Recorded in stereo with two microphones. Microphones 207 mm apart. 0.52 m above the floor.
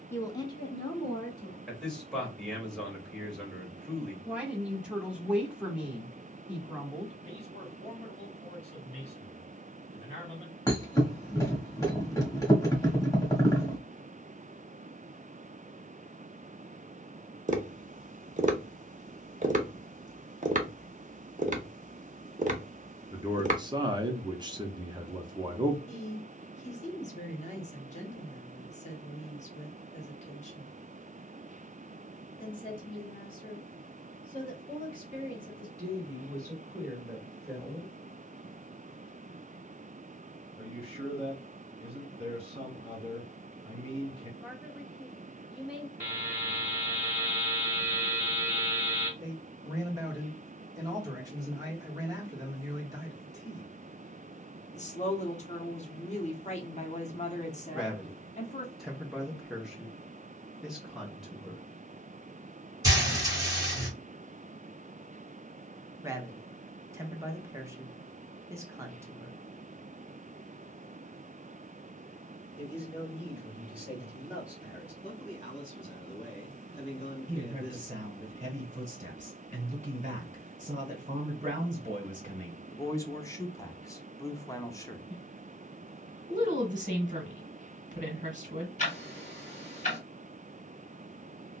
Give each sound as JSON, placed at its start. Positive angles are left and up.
{"t": 0.1, "sound": "a woman speaking", "side_deg": 10, "distance_m": 0.6}
{"t": 1.7, "sound": "a man speaking", "side_deg": 5, "distance_m": 1.8}
{"t": 4.2, "sound": "a woman speaking", "side_deg": -5, "distance_m": 1.4}
{"t": 7.2, "sound": "a man speaking", "side_deg": 30, "distance_m": 1.9}
{"t": 10.7, "sound": "a thud", "side_deg": 15, "distance_m": 1.3}
{"t": 17.5, "sound": "tapping", "side_deg": -40, "distance_m": 0.7}
{"t": 23.1, "sound": "a man speaking", "side_deg": -20, "distance_m": 0.7}
{"t": 25.9, "sound": "a woman speaking", "side_deg": 35, "distance_m": 1.2}
{"t": 32.4, "sound": "a woman speaking", "side_deg": 25, "distance_m": 2.5}
{"t": 35.8, "sound": "a woman speaking", "side_deg": -15, "distance_m": 1.6}
{"t": 40.6, "sound": "a man speaking", "side_deg": -25, "distance_m": 1.5}
{"t": 44.4, "sound": "a woman speaking", "side_deg": -5, "distance_m": 1.0}
{"t": 46.0, "sound": "a buzzer", "side_deg": -10, "distance_m": 1.2}
{"t": 49.2, "sound": "a man speaking", "side_deg": -15, "distance_m": 1.3}
{"t": 54.8, "sound": "a woman speaking", "side_deg": 35, "distance_m": 0.8}
{"t": 57.7, "sound": "a man speaking", "side_deg": 0, "distance_m": 0.9}
{"t": 62.8, "sound": "frying", "side_deg": -15, "distance_m": 1.6}
{"t": 66.0, "sound": "a man speaking", "side_deg": -15, "distance_m": 0.8}
{"t": 72.6, "sound": "a man speaking", "side_deg": -5, "distance_m": 2.0}
{"t": 75.0, "sound": "a man speaking", "side_deg": 35, "distance_m": 2.0}
{"t": 77.3, "sound": "a man speaking", "side_deg": -35, "distance_m": 1.4}
{"t": 82.7, "sound": "a man speaking", "side_deg": 15, "distance_m": 0.7}
{"t": 85.1, "sound": "a woman speaking", "side_deg": -35, "distance_m": 1.5}
{"t": 88.8, "sound": "ticking", "side_deg": 35, "distance_m": 1.2}